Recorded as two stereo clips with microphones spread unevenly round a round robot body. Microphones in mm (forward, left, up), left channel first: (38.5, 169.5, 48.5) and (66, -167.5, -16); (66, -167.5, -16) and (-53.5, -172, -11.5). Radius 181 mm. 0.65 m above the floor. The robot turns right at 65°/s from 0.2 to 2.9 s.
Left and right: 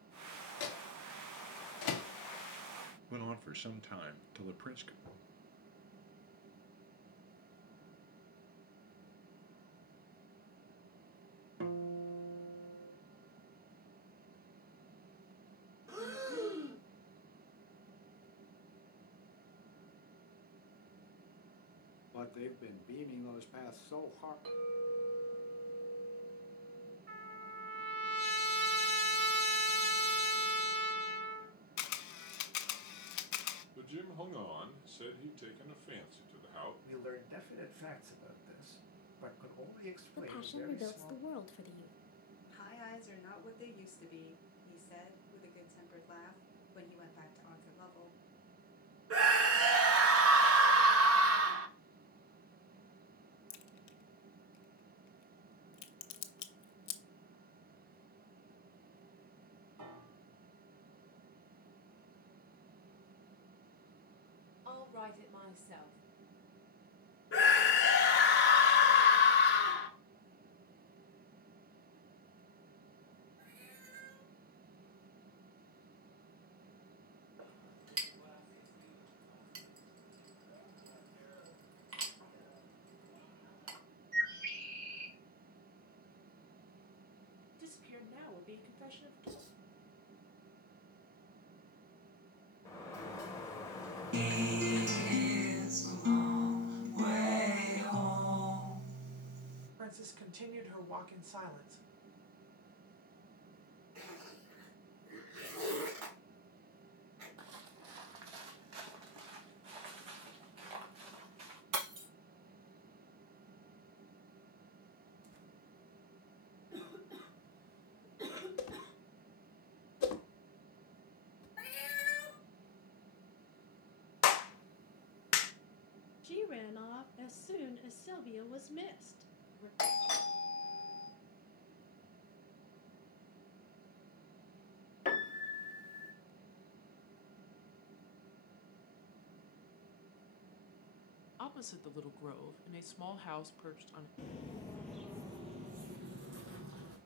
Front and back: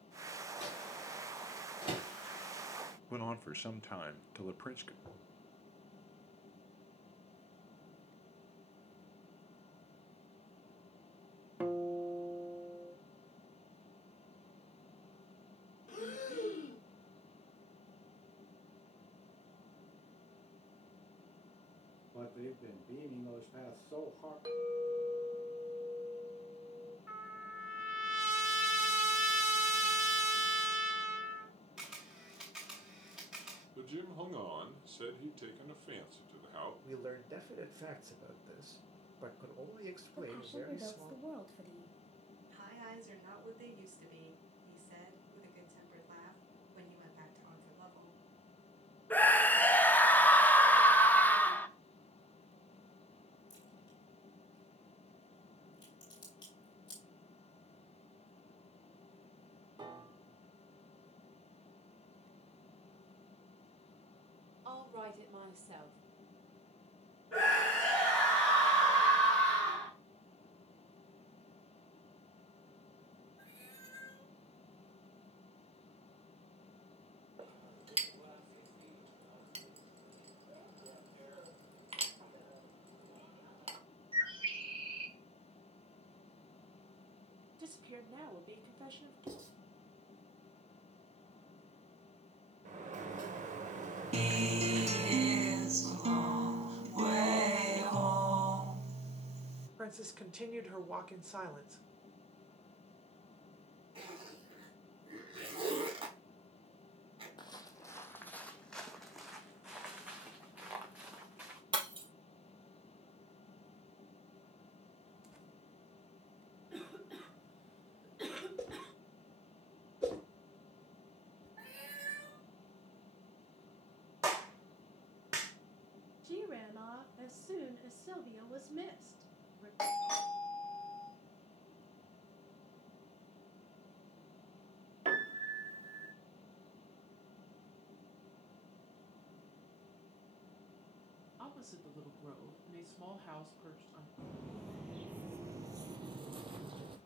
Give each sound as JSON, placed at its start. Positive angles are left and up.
{"t": 0.6, "sound": "a microwave", "azimuth_deg": 45, "distance_m": 1.0}
{"t": 3.1, "sound": "a man speaking", "azimuth_deg": -60, "distance_m": 0.7}
{"t": 5.0, "sound": "knocking", "azimuth_deg": -55, "distance_m": 3.5}
{"t": 11.6, "sound": "a guitar", "azimuth_deg": -100, "distance_m": 1.1}
{"t": 15.9, "sound": "breathing", "azimuth_deg": -5, "distance_m": 0.6}
{"t": 22.1, "sound": "a man speaking", "azimuth_deg": 70, "distance_m": 1.2}
{"t": 24.4, "sound": "a clink", "azimuth_deg": -120, "distance_m": 1.7}
{"t": 27.1, "sound": "a trumpet", "azimuth_deg": -105, "distance_m": 4.5}
{"t": 31.8, "sound": "a camera shutter", "azimuth_deg": 95, "distance_m": 0.6}
{"t": 33.8, "sound": "a man speaking", "azimuth_deg": -150, "distance_m": 1.5}
{"t": 36.8, "sound": "a man speaking", "azimuth_deg": -120, "distance_m": 2.5}
{"t": 40.2, "sound": "a woman speaking", "azimuth_deg": 90, "distance_m": 0.8}
{"t": 42.4, "sound": "a woman speaking", "azimuth_deg": 175, "distance_m": 2.5}
{"t": 49.1, "sound": "a scream", "azimuth_deg": -70, "distance_m": 1.1}
{"t": 53.5, "sound": "a crack", "azimuth_deg": 55, "distance_m": 0.8}
{"t": 59.8, "sound": "a piano", "azimuth_deg": -125, "distance_m": 1.3}
{"t": 64.7, "sound": "a woman speaking", "azimuth_deg": -145, "distance_m": 2.0}
{"t": 67.3, "sound": "a scream", "azimuth_deg": 70, "distance_m": 1.2}
{"t": 73.4, "sound": "a cat meowing", "azimuth_deg": -60, "distance_m": 2.5}
{"t": 77.4, "sound": "a clink", "azimuth_deg": -135, "distance_m": 1.4}
{"t": 84.1, "sound": "a bird", "azimuth_deg": -130, "distance_m": 3.5}
{"t": 87.6, "sound": "a woman speaking", "azimuth_deg": -135, "distance_m": 1.8}
{"t": 89.3, "sound": "writing", "azimuth_deg": -115, "distance_m": 4.5}
{"t": 92.7, "sound": "a sliding door", "azimuth_deg": 175, "distance_m": 0.7}
{"t": 94.1, "sound": "a guitar", "azimuth_deg": -150, "distance_m": 1.0}
{"t": 99.8, "sound": "a woman speaking", "azimuth_deg": -95, "distance_m": 2.0}
{"t": 104.0, "sound": "a zipper", "azimuth_deg": -135, "distance_m": 3.5}
{"t": 107.4, "sound": "footsteps", "azimuth_deg": -45, "distance_m": 1.1}
{"t": 111.7, "sound": "breaking glass", "azimuth_deg": -130, "distance_m": 3.0}
{"t": 115.2, "sound": "tearing paper", "azimuth_deg": -90, "distance_m": 1.4}
{"t": 116.7, "sound": "a cough", "azimuth_deg": -90, "distance_m": 0.6}
{"t": 118.6, "sound": "a whoosh", "azimuth_deg": 85, "distance_m": 1.3}
{"t": 121.6, "sound": "a cat meowing", "azimuth_deg": 110, "distance_m": 1.1}
{"t": 124.2, "sound": "a clap", "azimuth_deg": 120, "distance_m": 0.6}
{"t": 126.2, "sound": "a woman speaking", "azimuth_deg": 165, "distance_m": 0.8}
{"t": 129.8, "sound": "a doorbell", "azimuth_deg": 75, "distance_m": 1.4}
{"t": 135.1, "sound": "a piano", "azimuth_deg": 170, "distance_m": 1.0}
{"t": 141.4, "sound": "a woman speaking", "azimuth_deg": 95, "distance_m": 0.7}
{"t": 144.2, "sound": "footsteps", "azimuth_deg": 70, "distance_m": 0.7}